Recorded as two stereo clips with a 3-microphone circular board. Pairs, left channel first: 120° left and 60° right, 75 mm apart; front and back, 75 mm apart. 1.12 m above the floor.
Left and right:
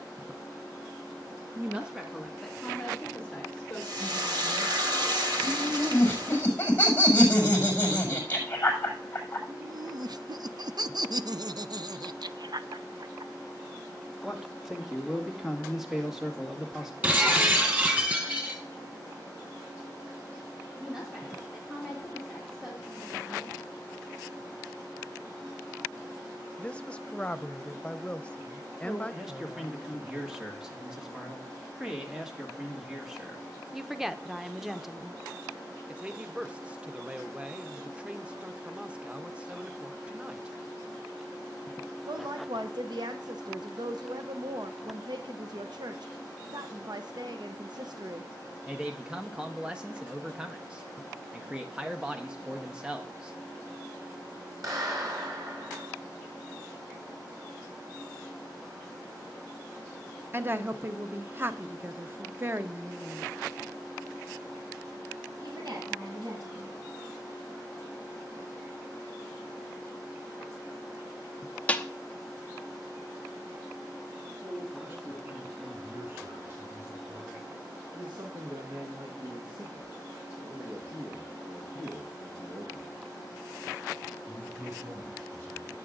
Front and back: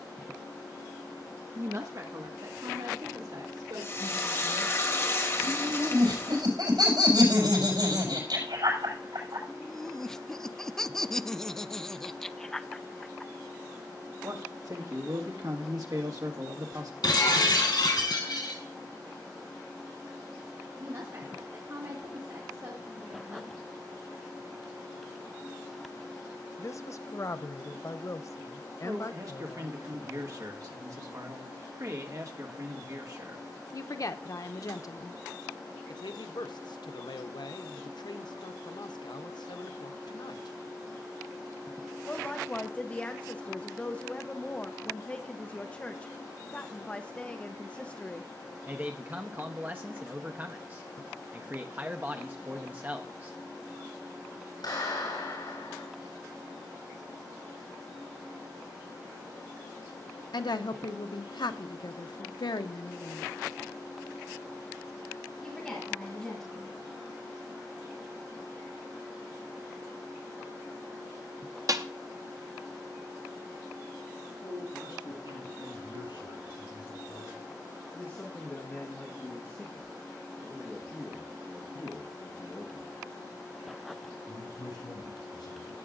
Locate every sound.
1.6 s a woman speaking: 125° right, 1.3 m; by 4.8 s 175° right, 5 m
3.8 s frying: 50° right, 2.0 m
5.4 s laughter: 175° right, 6.5 m
9.5 s laughter: 85° right, 0.5 m
14.2 s a man speaking: 145° right, 1.9 m
17.0 s breaking glass: straight ahead, 3 m
20.8 s a woman speaking: 140° right, 2.5 m
26.6 s a woman speaking: 45° left, 0.7 m
28.8 s a man speaking: 145° right, 1.8 m
33.7 s a woman speaking: 25° left, 0.7 m
35.9 s a man speaking: 15° left, 0.7 m
42.1 s a woman speaking: 75° right, 0.7 m
48.7 s a man speaking: 130° right, 0.8 m
54.6 s a clap: 25° right, 6.5 m
60.3 s a woman speaking: straight ahead, 0.7 m
65.4 s a woman speaking: 85° right, 7 m
71.7 s a snare drum: 175° right, 0.7 m
74.4 s a man speaking: 5° right, 9.5 m
77.9 s a man speaking: 65° right, 1.5 m
84.3 s a man speaking: 15° right, 8.5 m